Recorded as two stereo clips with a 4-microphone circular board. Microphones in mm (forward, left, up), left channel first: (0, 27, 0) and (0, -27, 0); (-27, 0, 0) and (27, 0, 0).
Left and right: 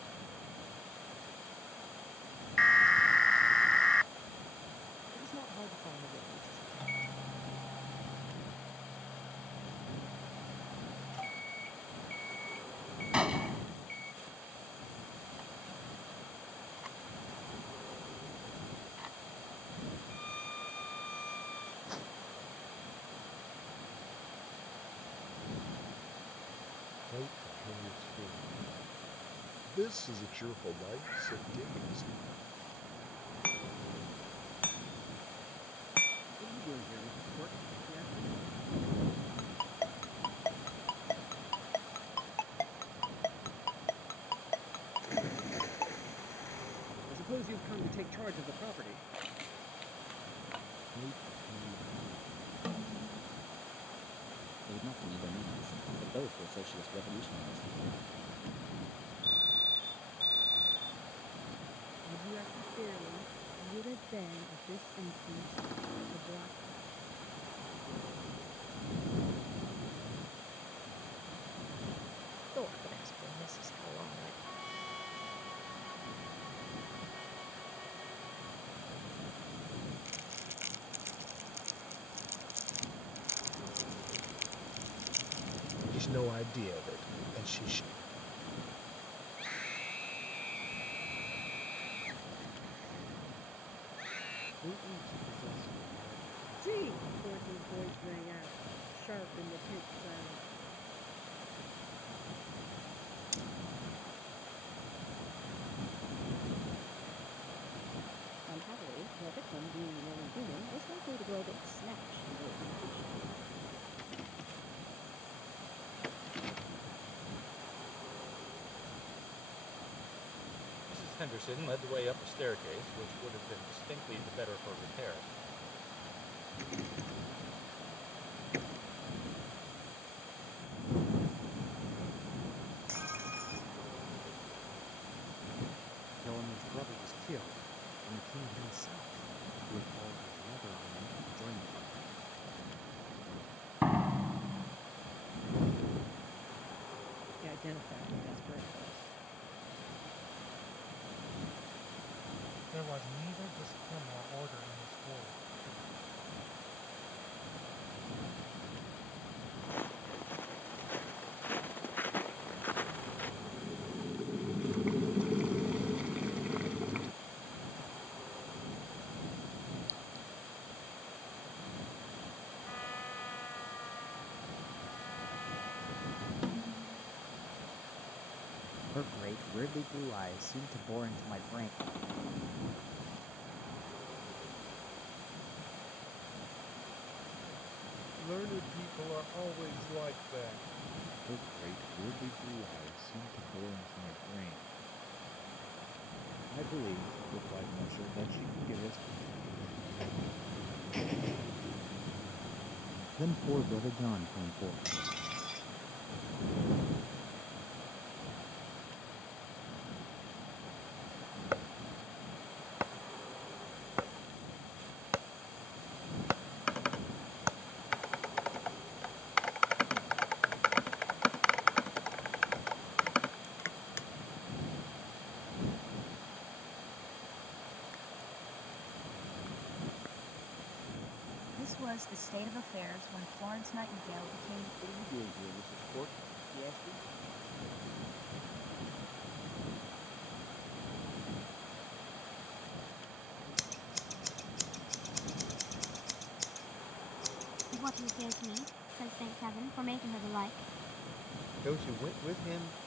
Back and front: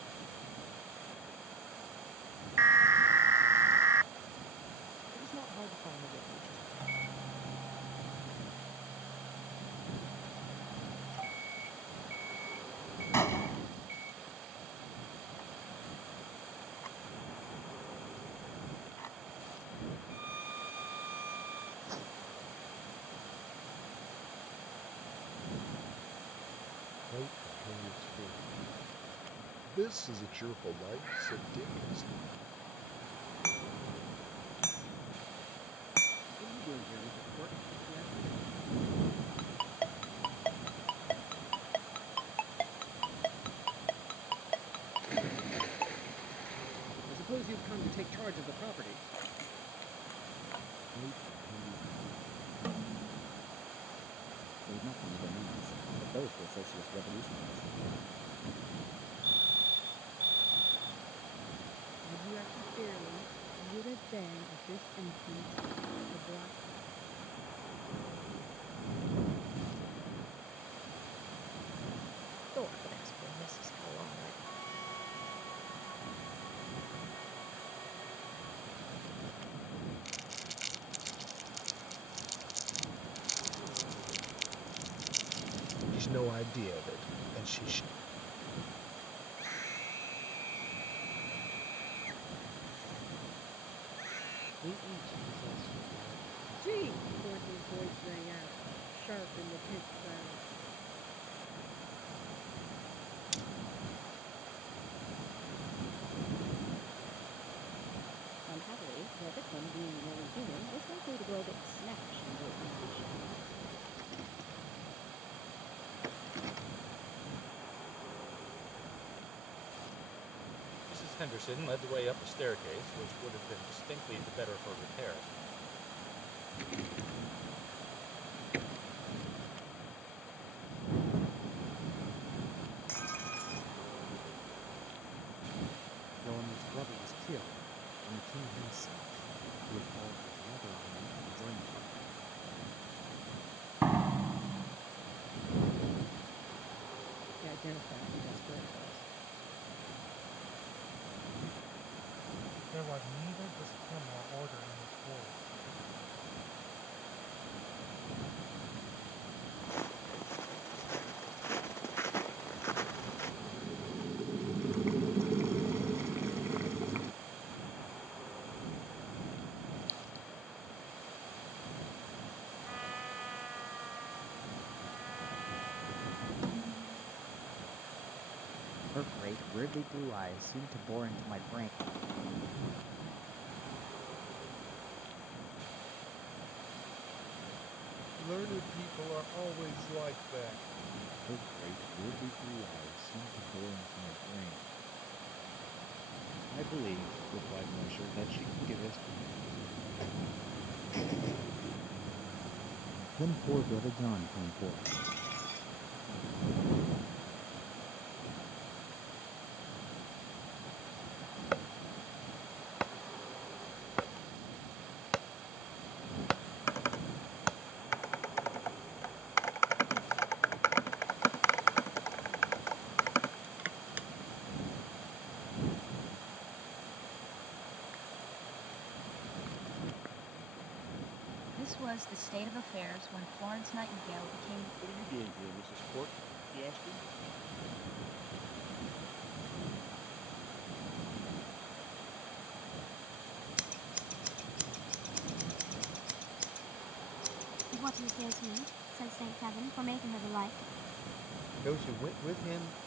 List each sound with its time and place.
2.6 s an alarm: 15° left
5.1 s a woman speaking: 70° left
6.7 s a microwave: 20° left
13.1 s a gunshot: 160° right
20.1 s a violin: 30° left
21.9 s a whoosh: 10° right
27.1 s a man speaking: 40° left
31.0 s a shout: 120° left
33.4 s hammering: 145° left
36.4 s a man speaking: 25° right
39.4 s a ringtone: 120° left
45.0 s a splash: 110° left
47.1 s a man speaking: 50° right
49.1 s crushing: 165° right
51.0 s a man speaking: 40° right
52.6 s a snare drum: 35° right
54.7 s a man speaking: 5° left
59.2 s a fire alarm: 40° left
62.0 s a woman speaking: 130° right
65.6 s a cupboard door: 125° left
72.5 s a woman speaking: 155° left
74.4 s a trumpet: 170° right
80.0 s crumpling: 95° right
85.9 s a man speaking: 135° left
89.3 s a scream: 160° left
94.6 s a man speaking: 95° left
96.6 s a woman speaking: 125° left
103.3 s cutlery clinking: 85° right
108.5 s a woman speaking: 130° right
113.9 s a rattle: 15° left
120.9 s a man speaking: 80° right
126.5 s a rattle: 60° right
132.9 s dishes clattering: 135° right
136.2 s a man speaking: 15° right
143.8 s a door slam: 40° right
147.4 s a woman speaking: 155° right
152.7 s a man speaking: 30° right
159.6 s footsteps: 140° left; by 163.3 s 145° left
163.4 s boiling: 30° right
169.9 s a clink: 130° left
172.7 s a trumpet: 65° left
176.4 s a snare drum: 15° right
178.9 s a man speaking: 50° left
181.8 s a cupboard door: 140° left
188.2 s a man speaking: 95° left
191.3 s a man speaking: 160° left
196.5 s a man speaking: 105° left
199.1 s a buzzer: 170° left
203.2 s a man speaking: 175° right
204.8 s dishes clattering: 160° right
211.5 s chopping: 105° right
216.7 s typing on a keyboard: 160° left
223.4 s crushing: 55° left
231.5 s a woman speaking: 65° right
234.8 s a man speaking: 90° left
243.6 s scissors: 5° right
247.7 s a woman speaking: 35° right
251.6 s a man speaking: 145° right